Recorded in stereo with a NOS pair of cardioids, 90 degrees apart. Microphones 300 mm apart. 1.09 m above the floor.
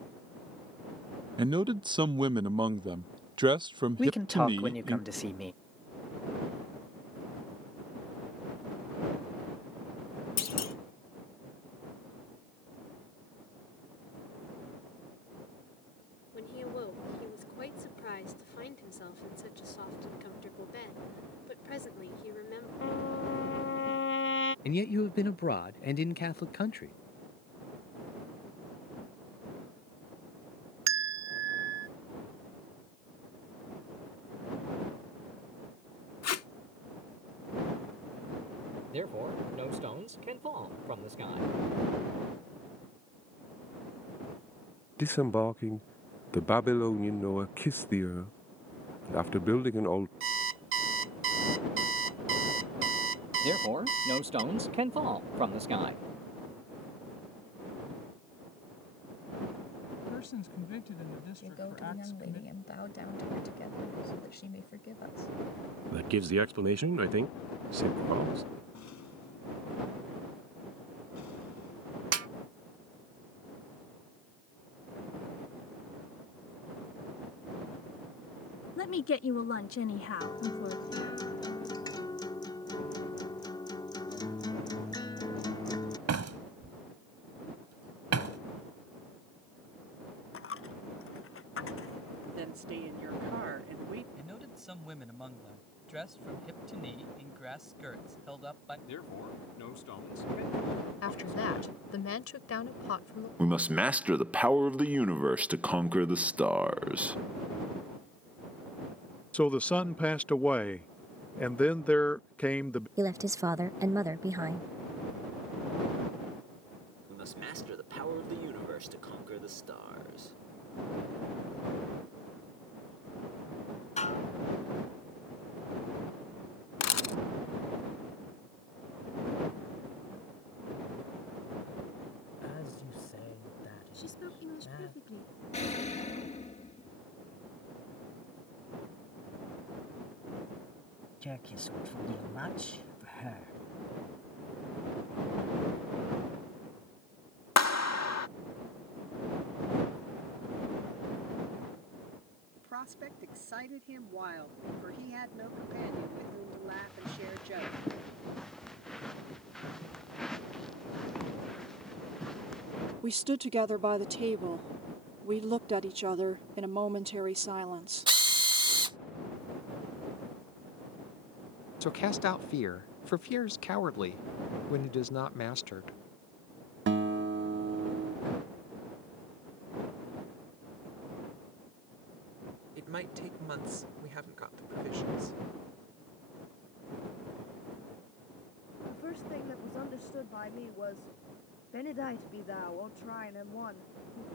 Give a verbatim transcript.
and noted some women among them, dressed from we hip can to talk knee when you come to see me. When he awoke, he was quite surprised to find himself in such a soft and comfortable bed, but presently he remembered. And yet you have been abroad and in Catholic country. Therefore, no stones can fall from the sky. Disembarking, the Babylonian Noah kissed the earth, and after building an altar. Therefore, no stones can fall from the sky. Persons convicted in the district you go to the young lady and bow down to her together so that she may forgive us. That gives the explanation, I think. Saint Paul's. Let me get you a lunch anyhow, implored Thea. Then stay in your car and wait. I noted some women among them, dressed from hip to knee in grass skirts held up by... Therefore, no stones. After that, the man took down a pot from the... We must master the power of the universe to conquer the stars. So the son passed away, and then there came the... He left his father and mother behind. We must master the power of the universe to conquer the stars. As you say, that is... She spoke English perfectly. Turkis would feel much for her. The prospect excited him wildly, for he had no companion with whom to laugh and share jokes. We stood together by the table. We looked at each other in a momentary silence. So cast out fear, for fear is cowardly when it is not mastered. It might take months. We haven't got the provisions. The first thing that was understood by me was, Benedict be thou, O Trine and One,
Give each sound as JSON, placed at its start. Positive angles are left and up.
{"t": 1.4, "sound": "a man speaking", "azimuth_deg": -15}
{"t": 4.0, "sound": "a man speaking", "azimuth_deg": 0}
{"t": 10.4, "sound": "a clunk", "azimuth_deg": 60}
{"t": 16.3, "sound": "a woman speaking", "azimuth_deg": 35}
{"t": 22.8, "sound": "a trumpet", "azimuth_deg": 40}
{"t": 24.6, "sound": "a man speaking", "azimuth_deg": 35}
{"t": 30.9, "sound": "a bell", "azimuth_deg": -60}
{"t": 36.2, "sound": "tape being pulled", "azimuth_deg": 55}
{"t": 38.9, "sound": "a man speaking", "azimuth_deg": -25}
{"t": 45.0, "sound": "a man speaking", "azimuth_deg": 5}
{"t": 50.2, "sound": "an alarm clock", "azimuth_deg": -45}
{"t": 53.4, "sound": "a man speaking", "azimuth_deg": -20}
{"t": 60.1, "sound": "a woman speaking", "azimuth_deg": 60}
{"t": 61.4, "sound": "a woman speaking", "azimuth_deg": 35}
{"t": 65.9, "sound": "a man speaking", "azimuth_deg": -60}
{"t": 68.7, "sound": "a rattle", "azimuth_deg": 65}
{"t": 72.1, "sound": "a snare drum", "azimuth_deg": -55}
{"t": 78.8, "sound": "a woman speaking", "azimuth_deg": 50}
{"t": 80.2, "sound": "a guitar", "azimuth_deg": 15}
{"t": 86.1, "sound": "a door slam", "azimuth_deg": -60}
{"t": 90.3, "sound": "a dropped coin", "azimuth_deg": 45}
{"t": 92.3, "sound": "a woman speaking", "azimuth_deg": -50}
{"t": 94.2, "sound": "a man speaking", "azimuth_deg": 0}
{"t": 98.9, "sound": "a man speaking", "azimuth_deg": 70}
{"t": 101.0, "sound": "a woman speaking", "azimuth_deg": 50}
{"t": 103.4, "sound": "a man speaking", "azimuth_deg": -5}
{"t": 109.3, "sound": "a man speaking", "azimuth_deg": 5}
{"t": 113.0, "sound": "a woman speaking", "azimuth_deg": -10}
{"t": 117.1, "sound": "a man speaking", "azimuth_deg": -55}
{"t": 124.0, "sound": "dishes clattering", "azimuth_deg": 20}
{"t": 126.8, "sound": "a camera shutter", "azimuth_deg": 60}
{"t": 132.4, "sound": "a man speaking", "azimuth_deg": 45}
{"t": 133.9, "sound": "a woman speaking", "azimuth_deg": 35}
{"t": 135.5, "sound": "an explosion", "azimuth_deg": 20}
{"t": 141.2, "sound": "a man speaking", "azimuth_deg": 5}
{"t": 147.6, "sound": "a clap", "azimuth_deg": 60}
{"t": 152.6, "sound": "a woman speaking", "azimuth_deg": -45}
{"t": 156.7, "sound": "footsteps", "azimuth_deg": 0}
{"t": 163.0, "sound": "a woman speaking", "azimuth_deg": -20}
{"t": 168.1, "sound": "a drill", "azimuth_deg": -15}
{"t": 171.8, "sound": "a man speaking", "azimuth_deg": 65}
{"t": 176.9, "sound": "a guitar", "azimuth_deg": -40}
{"t": 182.8, "sound": "a woman speaking", "azimuth_deg": -45}
{"t": 188.9, "sound": "a woman speaking", "azimuth_deg": 35}